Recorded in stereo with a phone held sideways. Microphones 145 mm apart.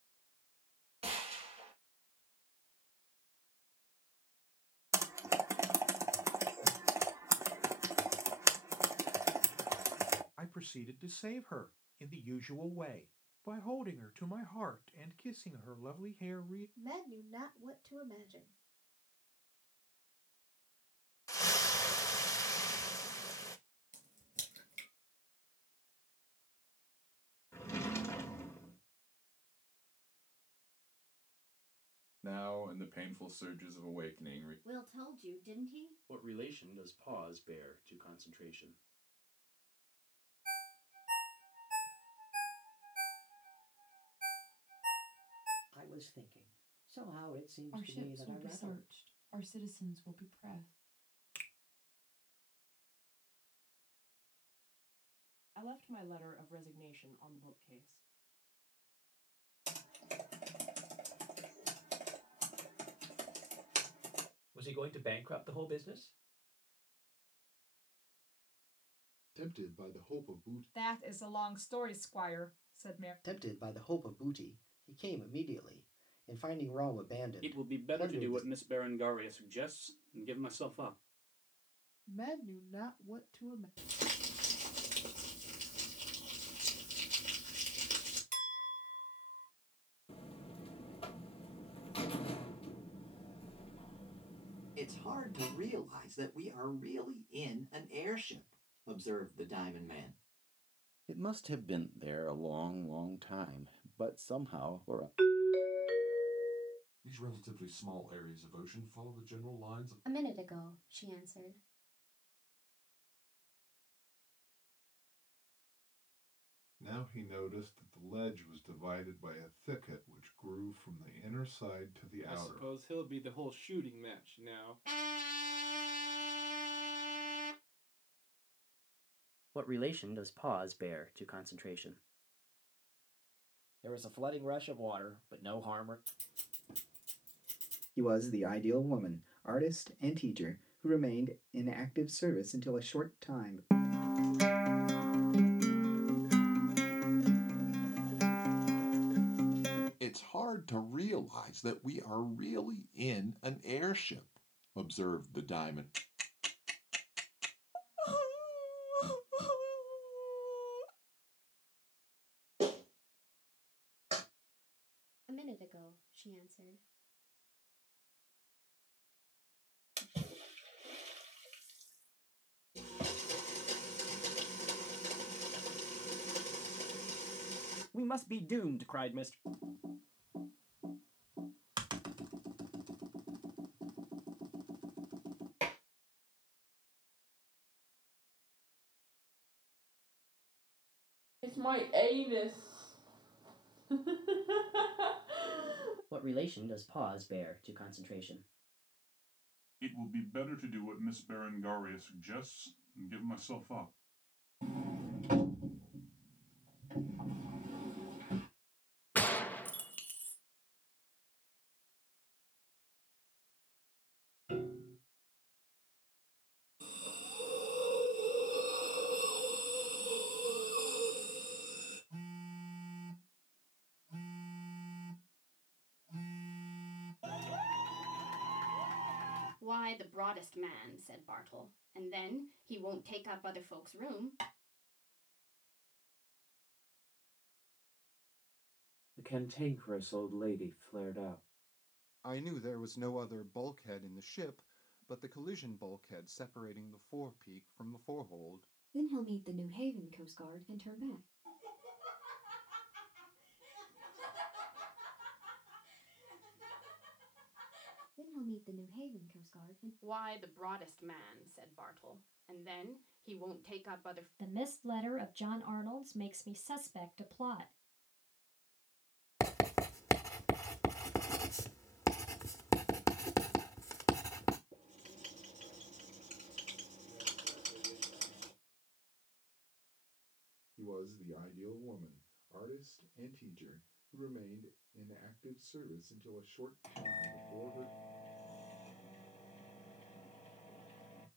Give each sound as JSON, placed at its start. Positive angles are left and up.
{"t": 1.0, "sound": "a gunshot", "side_deg": -50, "distance_m": 2.0}
{"t": 4.9, "sound": "typing on a keyboard", "side_deg": -20, "distance_m": 0.7}
{"t": 10.4, "sound": "a man speaking", "side_deg": 10, "distance_m": 0.9}
{"t": 16.8, "sound": "a woman speaking", "side_deg": -30, "distance_m": 2.5}
{"t": 21.3, "sound": "a splash", "side_deg": 25, "distance_m": 0.6}
{"t": 23.9, "sound": "a crack", "side_deg": -75, "distance_m": 3.0}
{"t": 27.5, "sound": "a drawer", "side_deg": 20, "distance_m": 1.3}
{"t": 32.2, "sound": "a man speaking", "side_deg": -20, "distance_m": 1.6}
{"t": 34.6, "sound": "a woman speaking", "side_deg": -70, "distance_m": 2.0}
{"t": 36.1, "sound": "a man speaking", "side_deg": -70, "distance_m": 2.5}
{"t": 40.5, "sound": "a ringtone", "side_deg": -70, "distance_m": 1.2}
{"t": 45.7, "sound": "a man speaking", "side_deg": -65, "distance_m": 1.4}
{"t": 47.7, "sound": "a woman speaking", "side_deg": -75, "distance_m": 5.0}
{"t": 51.4, "sound": "a finger snap", "side_deg": 15, "distance_m": 1.0}
{"t": 55.5, "sound": "a woman speaking", "side_deg": -65, "distance_m": 4.5}
{"t": 59.7, "sound": "typing on a keyboard", "side_deg": -65, "distance_m": 1.8}
{"t": 64.5, "sound": "a man speaking", "side_deg": -35, "distance_m": 2.5}
{"t": 69.3, "sound": "a man speaking", "side_deg": -55, "distance_m": 3.5}
{"t": 70.8, "sound": "a woman speaking", "side_deg": 40, "distance_m": 1.6}
{"t": 73.2, "sound": "a man speaking", "side_deg": 30, "distance_m": 1.7}
{"t": 77.4, "sound": "a man speaking", "side_deg": -55, "distance_m": 2.0}
{"t": 82.1, "sound": "a woman speaking", "side_deg": 25, "distance_m": 1.1}
{"t": 83.8, "sound": "crumpling", "side_deg": -70, "distance_m": 3.0}
{"t": 88.3, "sound": "a clink", "side_deg": -80, "distance_m": 2.5}
{"t": 90.1, "sound": "a buzzer", "side_deg": 45, "distance_m": 0.6}
{"t": 94.8, "sound": "a man speaking", "side_deg": -65, "distance_m": 3.0}
{"t": 101.1, "sound": "a man speaking", "side_deg": -45, "distance_m": 0.7}
{"t": 105.2, "sound": "a doorbell", "side_deg": -10, "distance_m": 1.0}
{"t": 107.0, "sound": "a man speaking", "side_deg": -40, "distance_m": 3.0}
{"t": 110.0, "sound": "a woman speaking", "side_deg": -30, "distance_m": 2.5}
{"t": 116.8, "sound": "a man speaking", "side_deg": -55, "distance_m": 4.5}
{"t": 122.3, "sound": "a man speaking", "side_deg": -60, "distance_m": 1.6}
{"t": 124.8, "sound": "a trumpet", "side_deg": -75, "distance_m": 4.0}
{"t": 129.6, "sound": "a man speaking", "side_deg": -15, "distance_m": 0.5}
{"t": 133.8, "sound": "a man speaking", "side_deg": -35, "distance_m": 1.0}
{"t": 136.1, "sound": "scissors", "side_deg": -60, "distance_m": 4.0}
{"t": 138.0, "sound": "a man speaking", "side_deg": 5, "distance_m": 1.6}
{"t": 143.7, "sound": "a guitar", "side_deg": 0, "distance_m": 0.7}
{"t": 150.0, "sound": "a man speaking", "side_deg": 45, "distance_m": 0.7}
{"t": 155.9, "sound": "ticking", "side_deg": 0, "distance_m": 1.0}
{"t": 157.8, "sound": "crying", "side_deg": 45, "distance_m": 0.5}
{"t": 162.6, "sound": "a clap", "side_deg": -55, "distance_m": 3.0}
{"t": 165.3, "sound": "a woman speaking", "side_deg": -60, "distance_m": 1.8}
{"t": 170.0, "sound": "a splash", "side_deg": -60, "distance_m": 1.5}
{"t": 172.8, "sound": "a blender", "side_deg": -55, "distance_m": 5.0}
{"t": 177.9, "sound": "a man speaking", "side_deg": 20, "distance_m": 0.7}
{"t": 179.4, "sound": "typing on a keyboard", "side_deg": -35, "distance_m": 1.1}
{"t": 185.6, "sound": "dishes clattering", "side_deg": -60, "distance_m": 1.9}
{"t": 191.4, "sound": "laughter", "side_deg": -30, "distance_m": 0.6}
{"t": 196.1, "sound": "a man speaking", "side_deg": -45, "distance_m": 1.0}
{"t": 199.8, "sound": "a man speaking", "side_deg": -15, "distance_m": 2.0}
{"t": 204.6, "sound": "a sliding door", "side_deg": -75, "distance_m": 3.5}
{"t": 209.2, "sound": "a gunshot", "side_deg": 10, "distance_m": 0.5}
{"t": 214.5, "sound": "a piano", "side_deg": -70, "distance_m": 1.9}
{"t": 216.8, "sound": "a hiss", "side_deg": -85, "distance_m": 4.5}
{"t": 222.1, "sound": "a phone buzzing", "side_deg": -75, "distance_m": 4.0}
{"t": 227.2, "sound": "a clap", "side_deg": -60, "distance_m": 2.5}
{"t": 229.6, "sound": "a woman speaking", "side_deg": -75, "distance_m": 2.5}
{"t": 234.4, "sound": "tapping", "side_deg": -65, "distance_m": 1.9}
{"t": 239.2, "sound": "a woman speaking", "side_deg": 15, "distance_m": 1.4}
{"t": 242.2, "sound": "a man speaking", "side_deg": 25, "distance_m": 0.6}
{"t": 248.9, "sound": "a woman speaking", "side_deg": -45, "distance_m": 2.5}
{"t": 251.4, "sound": "laughter", "side_deg": -75, "distance_m": 3.5}
{"t": 258.2, "sound": "a woman speaking", "side_deg": -20, "distance_m": 1.5}
{"t": 260.0, "sound": "a woman speaking", "side_deg": -5, "distance_m": 1.8}
{"t": 264.4, "sound": "a woman speaking", "side_deg": -55, "distance_m": 1.6}
{"t": 269.4, "sound": "writing", "side_deg": 20, "distance_m": 0.8}
{"t": 274.7, "sound": "writing", "side_deg": -60, "distance_m": 5.0}
{"t": 280.8, "sound": "a man speaking", "side_deg": -75, "distance_m": 2.5}
{"t": 286.8, "sound": "a microwave", "side_deg": 50, "distance_m": 1.0}